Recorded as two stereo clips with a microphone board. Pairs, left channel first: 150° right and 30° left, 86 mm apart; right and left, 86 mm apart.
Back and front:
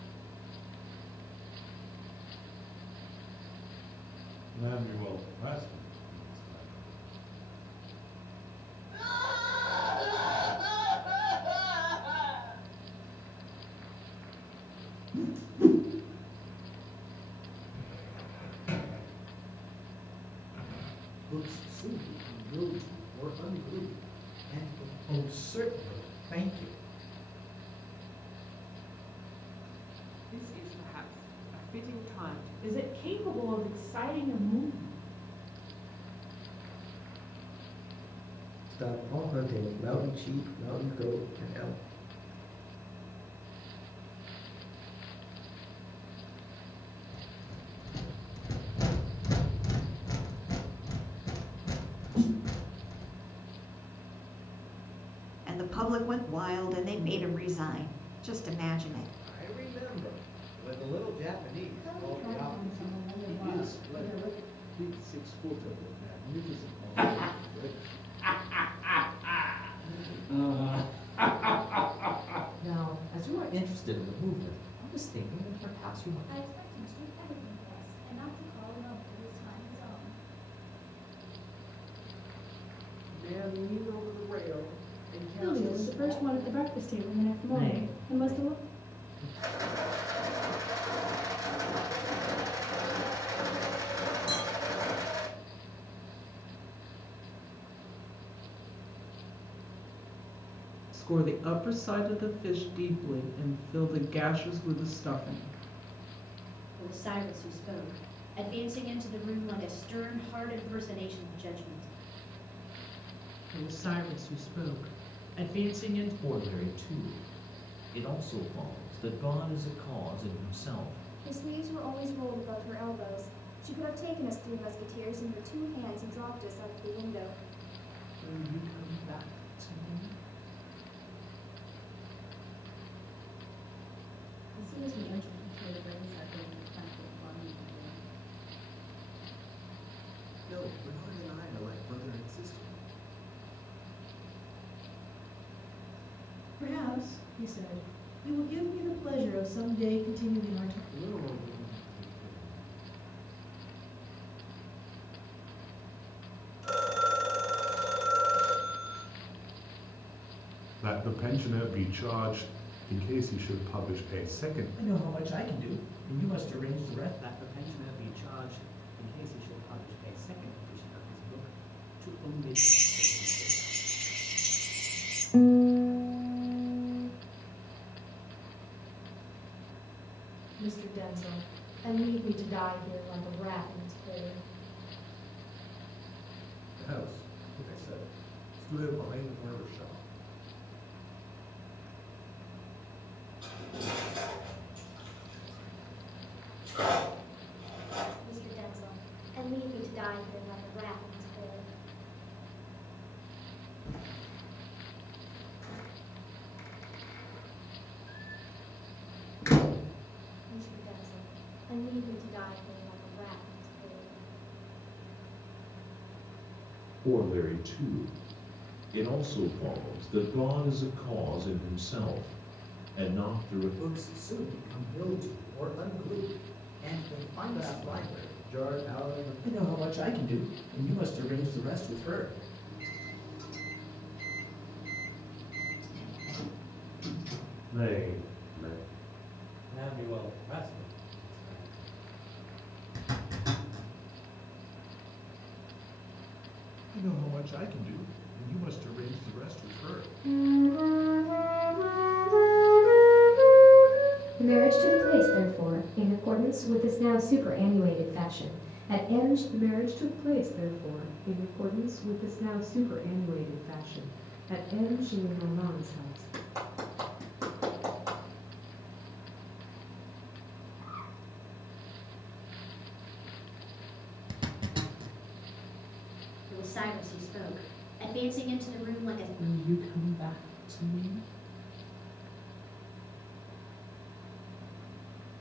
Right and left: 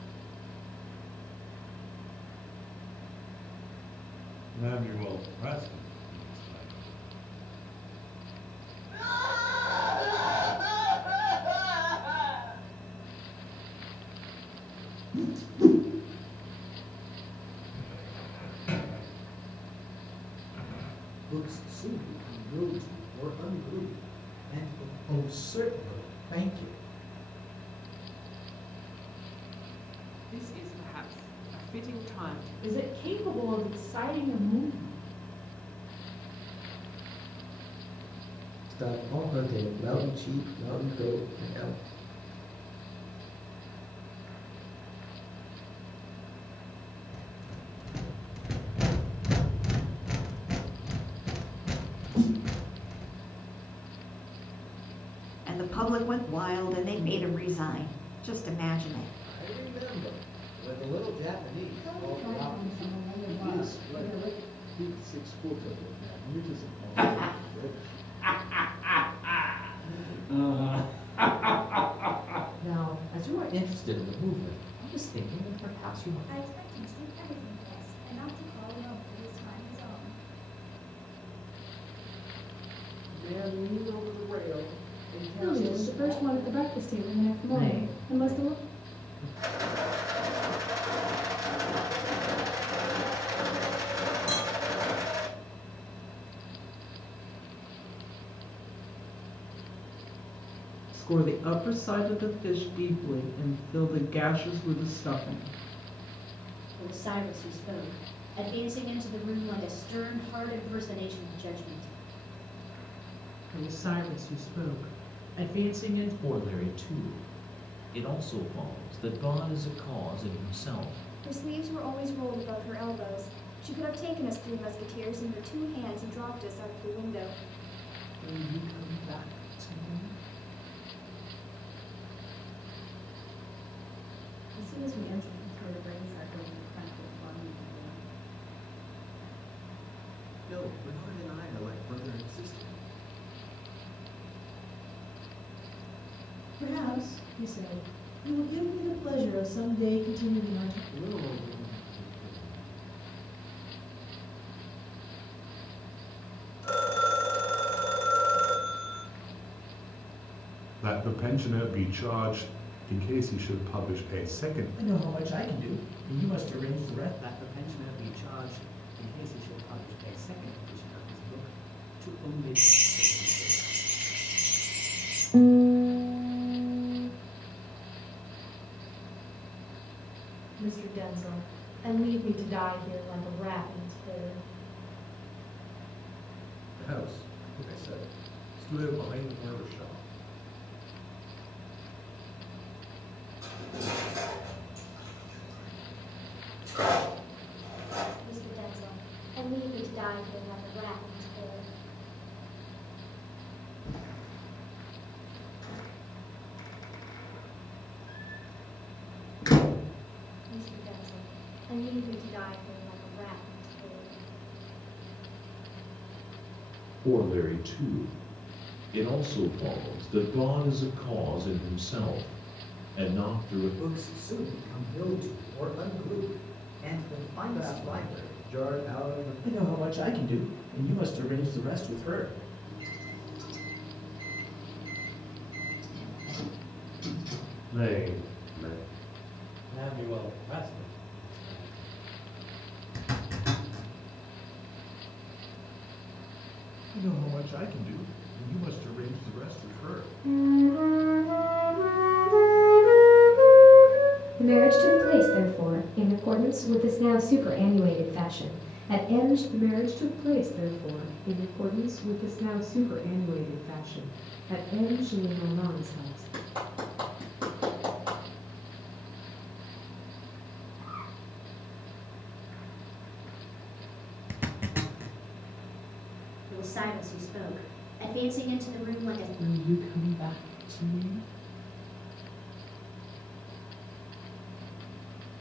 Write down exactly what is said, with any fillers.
Lemuel Preston. Looks simple and guilty or unglued, and oh certainly, thank you. This is perhaps a fitting time to... Is it capable of exciting a movement? Stop all hunting, mountain sheep, mountain goat, and elk. And the public went wild and they made him resign. Just imagine it. I remember when the little Japanese called the opera. Yes, right. Big six foot of it, magnificent mountain. Now, as you are interested in the movement, I was thinking that perhaps you might... I expect him to do everything for us, and not to call him up for his time his own. Man leaned over the rail. Julia was the first one at the breakfast table the next morning, and must have looked... Score the upper side of the fish deeply and fill the gashes with the stuffing. It was Cyrus who spoke, advancing into the room like a stern-hearted impersonation of judgment. It was Cyrus who spoke, advancing in ordinary too. It also follows that God is a cause in himself. Her sleeves were always rolled above her elbows. She could have taken us three musketeers in her two hands and dropped us out of the window. Will you come back to me? As soon as we entered, we heard the brains start going to the platform farming again. No, Bernard and I are like brother and sister. Perhaps, he said, you will give me the pleasure of some day continuing our talk. No. That the pensioner be charged in case he should publish a second. I know how much I can do, and you must arrange the rest. That the pensioner be charged in case he should publish a second edition of his book to omit certain mistakes. Mister Denzel, and leave me to die here like a rat in its hole. The house, like I said, stood out behind the barber shop. Mister Denzel, and leave me to die here like a rat in its hole. Mister Denzel, and leave me to die here like a rat in its hole. Corollary two. It also follows that God is a cause in himself, and not through it. Books soon become mildew or unglued, and the finest library jarred out of the... I know how much I can do, and you must arrange the rest with her. Nay, nay. Lemuel Preston. I know how much I can do, and you must arrange the rest with her. The marriage took place, therefore, in accordance with this now superannuated fashion. At Enge, the marriage took place, therefore, in accordance with this now superannuated fashion. At Enge in Maman's house. It was Cyrus who spoke, advancing into the room like a... Will you come back to me?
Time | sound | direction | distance
4.5 | a man speaking | 30° left | 2 m
8.9 | crying | 30° left | 1.9 m
15.1 | a whoosh | 80° left | 0.8 m
17.7 | a cupboard door | 130° right | 1.1 m
21.3 | a man speaking | 85° left | 4 m
25.1 | a woman speaking | 80° right | 1.8 m
30.3 | a woman speaking | 15° left | 1.1 m
32.6 | a woman speaking | 100° left | 3 m
38.7 | a man speaking | 100° left | 1.9 m
47.1 | a rattle | 175° left | 1.1 m
52.1 | a snare drum | 55° left | 2.5 m
55.5 | a woman speaking | 40° right | 1.1 m
59.2 | a man speaking | 105° left | 2 m
61.8 | a woman speaking | 120° left | 3 m
63.3 | a man speaking | 85° left | 3 m
67.0 | laughter | 120° right | 1.7 m
72.6 | a man speaking | 75° left | 3.5 m
76.3 | a woman speaking | 40° left | 2.5 m
83.1 | a woman speaking | 85° left | 1.8 m
85.4 | a woman speaking | 140° left | 1.9 m
87.5 | a man speaking | 120° right | 1.2 m
89.4 | a rattle | 60° left | 1.5 m
94.3 | a clink | 175° right | 2 m
100.9 | a woman speaking | 50° right | 1.1 m
106.8 | a woman speaking | 105° left | 3 m
113.5 | a woman speaking | 120° left | 1.8 m
116.2 | a man speaking | 155° right | 1.1 m
121.2 | a woman speaking | 10° left | 1.4 m
128.2 | a woman speaking | 65° left | 1.3 m
134.6 | a woman speaking | 45° left | 3.5 m
140.5 | a man speaking | 25° left | 1.3 m
146.6 | a woman speaking | 80° right | 2 m
150.9 | a woman speaking | 100° right | 1.8 m
156.6 | a phone ringing | 55° right | 1.2 m
160.8 | a man speaking | 65° left | 1.2 m
164.8 | a man speaking | 145° left | 3 m
167.2 | a man speaking | 70° left | 1.3 m
172.6 | a drill | 140° left | 1.5 m
175.3 | a guitar | 130° left | 0.5 m
180.6 | a woman speaking | 160° left | 2.5 m
186.8 | a man speaking | 10° left | 1.9 m
193.4 | cutlery clinking | 40° left | 3 m
198.2 | a woman speaking | 110° left | 3 m
203.8 | a door slam | 105° right | 1.1 m
210.5 | a woman speaking | straight behind | 2 m
217.0 | a man speaking | 65° left | 2.5 m
223.8 | a man speaking | 160° left | 2.5 m
227.5 | a man speaking | 160° left | 1.7 m
229.4 | a man speaking | 80° left | 2.5 m
232.7 | a microwave | 90° left | 3 m
237.7 | a man speaking | 5° left | 1.3 m
239.7 | a man speaking | 75° left | 3.5 m
242.9 | a zipper | 45° left | 1.9 m
246.9 | a man speaking | 90° left | 1.2 m
250.2 | a flute | 80° left | 2 m
254.4 | a woman speaking | 75° left | 2.5 m
259.5 | a woman speaking | 70° left | 1.4 m
266.3 | a clap | 80° left | 4 m
270.8 | a bird | 55° left | 4 m
274.3 | a zipper | 25° left | 0.6 m
276.5 | a woman speaking | 140° left | 2.5 m
279.4 | a woman speaking | 65° left | 3 m